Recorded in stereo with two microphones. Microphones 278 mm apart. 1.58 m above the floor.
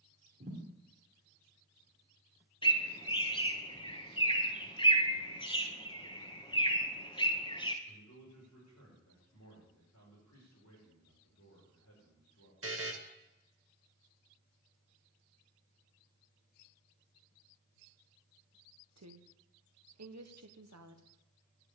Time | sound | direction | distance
0.4 | a thud | 40° right (ahead or behind) | 2.5 m
2.6 | a bird | 15° left (ahead or behind) | 0.8 m
7.8 | a man speaking | 65° left (ahead or behind) | 5.5 m
12.6 | a buzzer | 50° right (ahead or behind) | 1.0 m
19.0 | a woman speaking | 65° right (ahead or behind) | 0.9 m